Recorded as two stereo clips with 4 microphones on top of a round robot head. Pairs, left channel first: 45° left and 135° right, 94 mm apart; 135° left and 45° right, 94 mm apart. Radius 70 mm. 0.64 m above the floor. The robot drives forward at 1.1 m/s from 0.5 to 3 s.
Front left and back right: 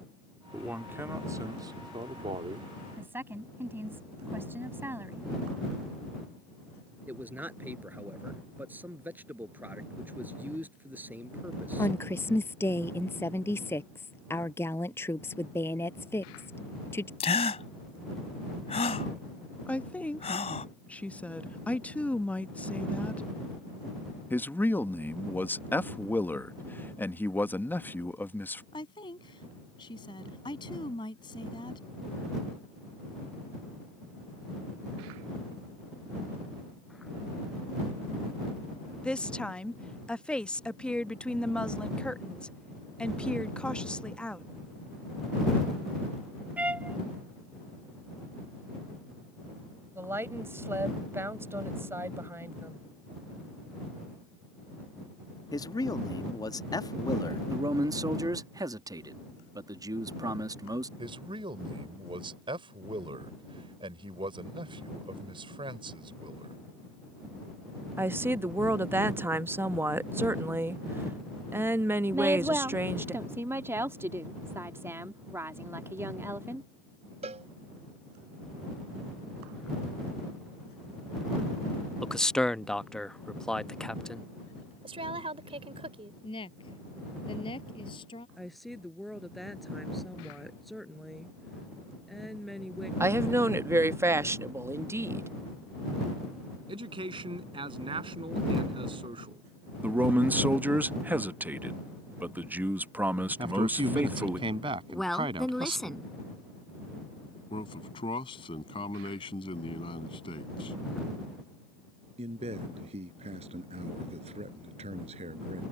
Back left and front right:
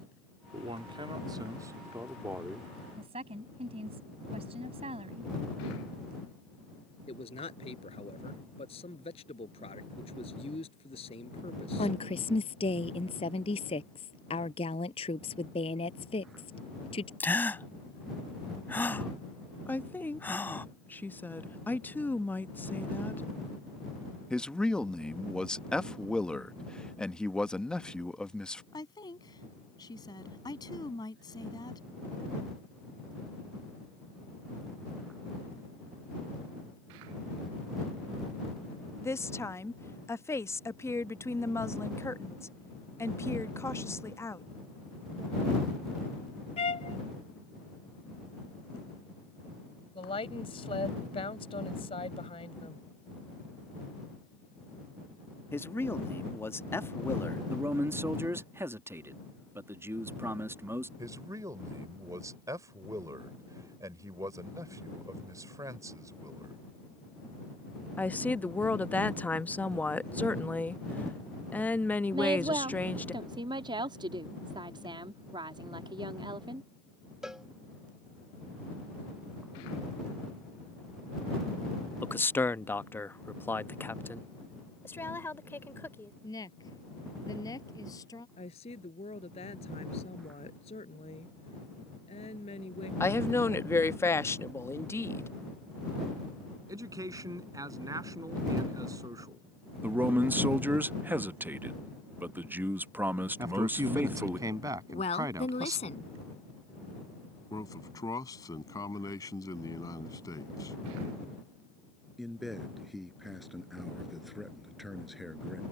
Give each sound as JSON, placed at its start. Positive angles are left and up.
{"t": 0.5, "sound": "a man speaking", "azimuth_deg": -60}
{"t": 3.0, "sound": "a woman speaking", "azimuth_deg": -65}
{"t": 7.1, "sound": "a man speaking", "azimuth_deg": 155}
{"t": 11.8, "sound": "a woman speaking", "azimuth_deg": 115}
{"t": 17.2, "sound": "a gasp", "azimuth_deg": 65}
{"t": 19.7, "sound": "a woman speaking", "azimuth_deg": 100}
{"t": 24.3, "sound": "a man speaking", "azimuth_deg": 65}
{"t": 28.7, "sound": "a woman speaking", "azimuth_deg": 85}
{"t": 39.0, "sound": "a woman speaking", "azimuth_deg": 115}
{"t": 46.6, "sound": "a trumpet", "azimuth_deg": 150}
{"t": 50.0, "sound": "a woman speaking", "azimuth_deg": 160}
{"t": 55.5, "sound": "a man speaking", "azimuth_deg": 75}
{"t": 57.5, "sound": "a man speaking", "azimuth_deg": -100}
{"t": 61.0, "sound": "a man speaking", "azimuth_deg": -105}
{"t": 68.0, "sound": "a woman speaking", "azimuth_deg": -170}
{"t": 72.1, "sound": "a woman speaking", "azimuth_deg": -75}
{"t": 77.2, "sound": "a cowbell", "azimuth_deg": -130}
{"t": 82.0, "sound": "a man speaking", "azimuth_deg": 120}
{"t": 84.8, "sound": "a woman speaking", "azimuth_deg": -160}
{"t": 86.2, "sound": "a woman speaking", "azimuth_deg": 80}
{"t": 88.4, "sound": "a woman speaking", "azimuth_deg": 135}
{"t": 93.0, "sound": "a woman speaking", "azimuth_deg": 180}
{"t": 96.7, "sound": "a man speaking", "azimuth_deg": -100}
{"t": 99.8, "sound": "a man speaking", "azimuth_deg": -90}
{"t": 103.4, "sound": "a man speaking", "azimuth_deg": -100}
{"t": 104.9, "sound": "a woman speaking", "azimuth_deg": 135}
{"t": 107.5, "sound": "a man speaking", "azimuth_deg": 80}
{"t": 112.2, "sound": "a man speaking", "azimuth_deg": -135}